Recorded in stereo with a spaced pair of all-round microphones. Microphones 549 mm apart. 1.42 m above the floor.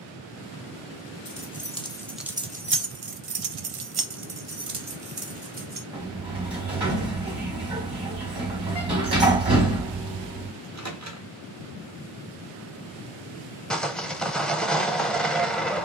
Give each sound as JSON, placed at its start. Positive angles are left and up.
{"t": 1.2, "sound": "keys jangling", "side_deg": 20, "distance_m": 1.1}
{"t": 5.9, "sound": "a sliding door", "side_deg": -10, "distance_m": 3.0}
{"t": 10.6, "sound": "a microwave", "side_deg": -30, "distance_m": 1.1}
{"t": 13.7, "sound": "sawing", "side_deg": 0, "distance_m": 0.6}